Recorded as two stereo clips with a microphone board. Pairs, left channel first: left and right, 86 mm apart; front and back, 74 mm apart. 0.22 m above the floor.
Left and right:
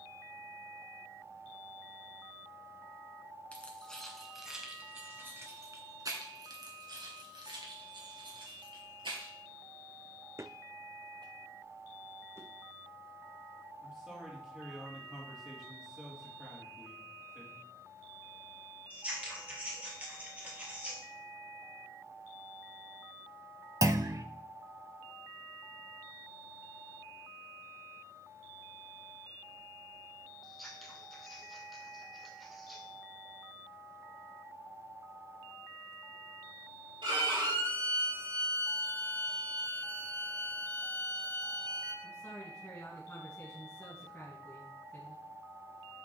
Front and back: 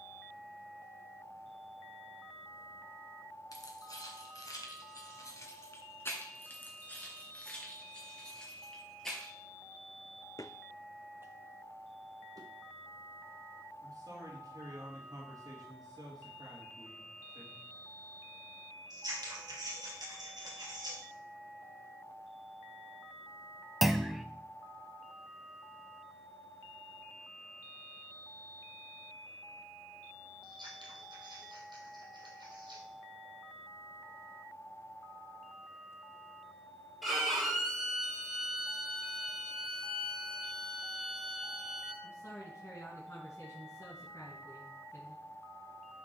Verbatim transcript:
Sorry to carry on the conversation so Socratically, but I'm sorry to carry on the conversation so Socratically, but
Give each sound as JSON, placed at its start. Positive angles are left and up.
{"t": 3.5, "sound": "keys jangling", "azimuth_deg": 20, "distance_m": 1.8}
{"t": 10.4, "sound": "footsteps", "azimuth_deg": -35, "distance_m": 0.6}
{"t": 13.8, "sound": "a man speaking", "azimuth_deg": -160, "distance_m": 4.0}
{"t": 18.9, "sound": "scissors", "azimuth_deg": -160, "distance_m": 3.0}
{"t": 23.8, "sound": "a clunk", "azimuth_deg": -95, "distance_m": 0.6}
{"t": 30.4, "sound": "scissors", "azimuth_deg": 180, "distance_m": 1.9}
{"t": 37.0, "sound": "a violin", "azimuth_deg": -95, "distance_m": 5.5}
{"t": 42.0, "sound": "a man speaking", "azimuth_deg": 30, "distance_m": 2.0}